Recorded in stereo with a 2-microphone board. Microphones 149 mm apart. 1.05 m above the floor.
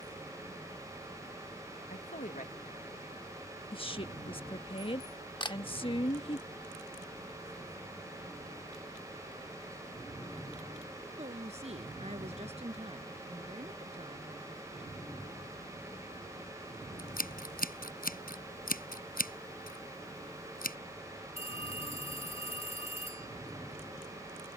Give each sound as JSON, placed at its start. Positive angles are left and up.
{"t": 1.9, "sound": "a man speaking", "side_deg": 60}
{"t": 3.7, "sound": "a woman speaking", "side_deg": 35}
{"t": 5.4, "sound": "a camera shutter", "side_deg": 30}
{"t": 11.2, "sound": "a woman speaking", "side_deg": -45}
{"t": 17.0, "sound": "scissors", "side_deg": 75}
{"t": 21.4, "sound": "a phone ringing", "side_deg": 40}